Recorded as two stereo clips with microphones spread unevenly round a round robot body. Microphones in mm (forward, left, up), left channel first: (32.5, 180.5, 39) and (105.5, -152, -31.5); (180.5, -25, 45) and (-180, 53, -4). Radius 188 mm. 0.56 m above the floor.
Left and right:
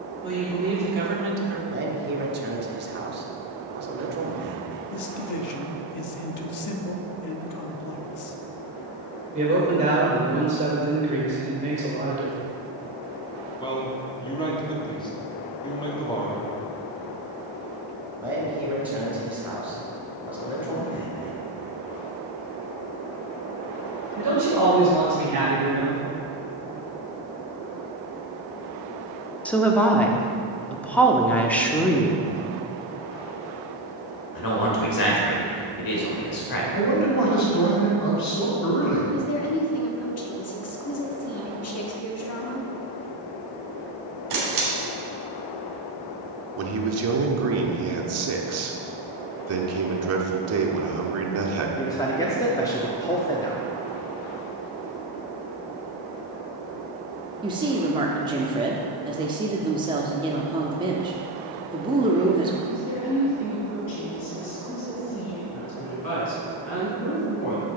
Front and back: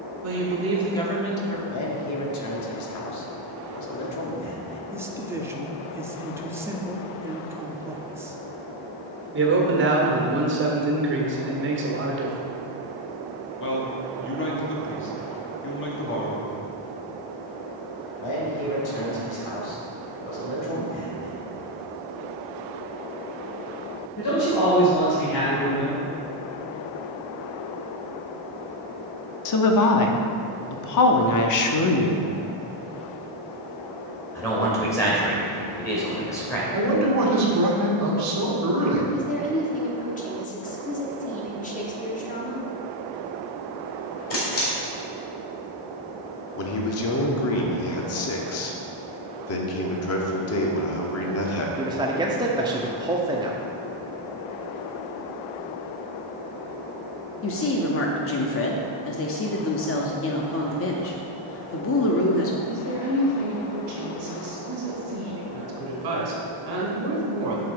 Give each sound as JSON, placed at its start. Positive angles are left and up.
{"t": 0.2, "sound": "a woman speaking", "azimuth_deg": -165, "distance_m": 1.4}
{"t": 1.7, "sound": "a man speaking", "azimuth_deg": -45, "distance_m": 1.3}
{"t": 4.9, "sound": "a man speaking", "azimuth_deg": 100, "distance_m": 0.8}
{"t": 9.3, "sound": "a man speaking", "azimuth_deg": -140, "distance_m": 1.5}
{"t": 13.6, "sound": "a man speaking", "azimuth_deg": 15, "distance_m": 1.3}
{"t": 18.2, "sound": "a man speaking", "azimuth_deg": 5, "distance_m": 2.5}
{"t": 24.2, "sound": "a man speaking", "azimuth_deg": -55, "distance_m": 2.5}
{"t": 29.4, "sound": "a woman speaking", "azimuth_deg": 5, "distance_m": 0.8}
{"t": 34.4, "sound": "a man speaking", "azimuth_deg": 75, "distance_m": 2.5}
{"t": 36.7, "sound": "a man speaking", "azimuth_deg": 150, "distance_m": 1.8}
{"t": 39.1, "sound": "a woman speaking", "azimuth_deg": 60, "distance_m": 1.2}
{"t": 44.3, "sound": "a camera shutter", "azimuth_deg": -70, "distance_m": 3.0}
{"t": 46.6, "sound": "a man speaking", "azimuth_deg": -65, "distance_m": 1.0}
{"t": 51.8, "sound": "a man speaking", "azimuth_deg": -160, "distance_m": 0.7}
{"t": 57.4, "sound": "a woman speaking", "azimuth_deg": -45, "distance_m": 0.7}
{"t": 62.7, "sound": "a woman speaking", "azimuth_deg": 165, "distance_m": 3.0}
{"t": 65.5, "sound": "a woman speaking", "azimuth_deg": 175, "distance_m": 2.5}